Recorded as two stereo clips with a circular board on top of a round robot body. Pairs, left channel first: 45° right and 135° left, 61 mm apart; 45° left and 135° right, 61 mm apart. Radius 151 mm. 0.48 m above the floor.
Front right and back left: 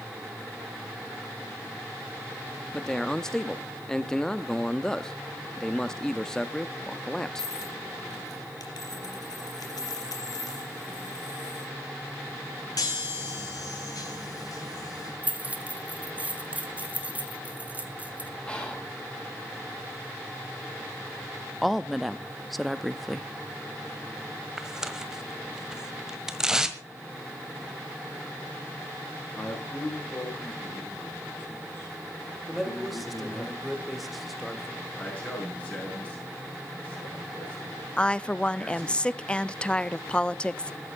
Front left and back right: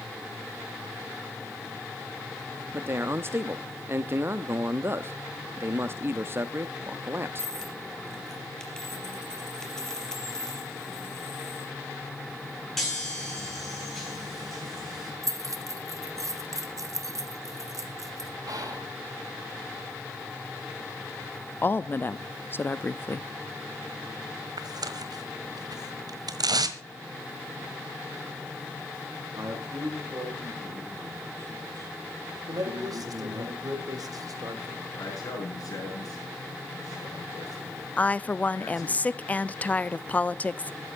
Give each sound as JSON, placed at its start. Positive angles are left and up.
{"t": 2.7, "sound": "a man speaking", "azimuth_deg": -120, "distance_m": 0.9}
{"t": 7.4, "sound": "a dropped coin", "azimuth_deg": -35, "distance_m": 4.0}
{"t": 12.8, "sound": "a chime", "azimuth_deg": -40, "distance_m": 9.0}
{"t": 15.2, "sound": "keys jangling", "azimuth_deg": -160, "distance_m": 1.7}
{"t": 18.5, "sound": "whispering", "azimuth_deg": -120, "distance_m": 6.0}
{"t": 21.6, "sound": "a woman speaking", "azimuth_deg": 45, "distance_m": 0.8}
{"t": 24.6, "sound": "tearing paper", "azimuth_deg": -145, "distance_m": 1.5}
{"t": 29.4, "sound": "a man speaking", "azimuth_deg": -95, "distance_m": 8.5}
{"t": 32.5, "sound": "a man speaking", "azimuth_deg": -135, "distance_m": 3.0}
{"t": 35.0, "sound": "a man speaking", "azimuth_deg": 20, "distance_m": 7.5}
{"t": 38.0, "sound": "a woman speaking", "azimuth_deg": 10, "distance_m": 0.7}